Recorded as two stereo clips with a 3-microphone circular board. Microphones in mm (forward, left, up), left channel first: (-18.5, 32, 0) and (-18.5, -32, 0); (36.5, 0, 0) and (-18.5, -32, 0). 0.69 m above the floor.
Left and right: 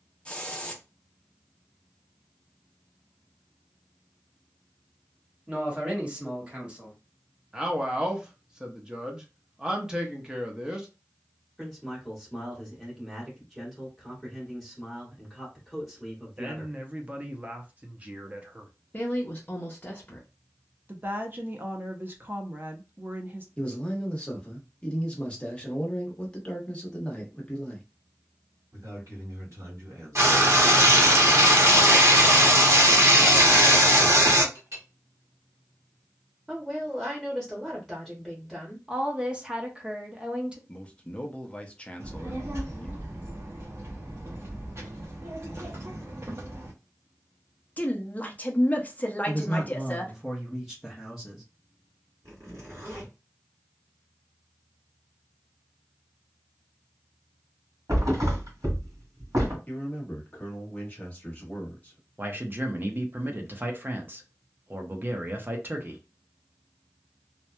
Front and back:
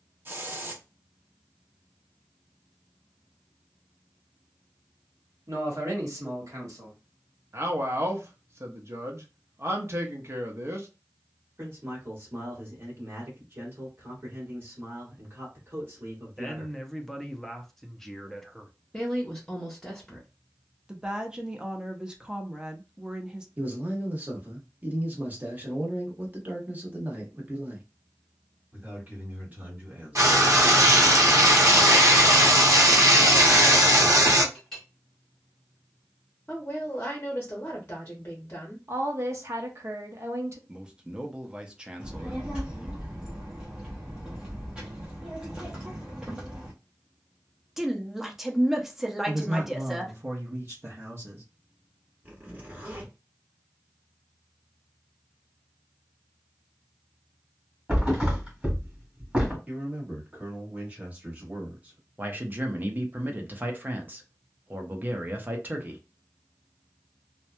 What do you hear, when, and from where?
0.2 s a hiss: 165° left, 0.6 m
5.5 s a man speaking: 155° right, 1.2 m
7.5 s a man speaking: 165° right, 0.8 m
11.6 s a man speaking: 175° left, 1.3 m
16.4 s a man speaking: 50° right, 0.5 m
18.9 s a woman speaking: 100° left, 0.7 m
20.9 s a woman speaking: 85° right, 0.6 m
23.6 s a man speaking: 160° left, 1.0 m
28.7 s a man speaking: 90° right, 1.7 m
30.1 s frying: 120° right, 0.7 m
34.5 s a clink: 55° right, 1.3 m
36.5 s a woman speaking: 15° right, 0.8 m
38.9 s a woman speaking: 160° right, 0.7 m
40.7 s a man speaking: 145° left, 0.5 m
42.0 s a child speaking: 80° right, 0.6 m
47.8 s a woman speaking: 130° left, 0.6 m
49.2 s a man speaking: 175° right, 0.7 m
52.2 s a zipper: 100° right, 1.8 m
57.9 s a thud: 75° right, 1.6 m
59.7 s a man speaking: 150° left, 1.2 m
62.2 s a man speaking: 115° right, 0.6 m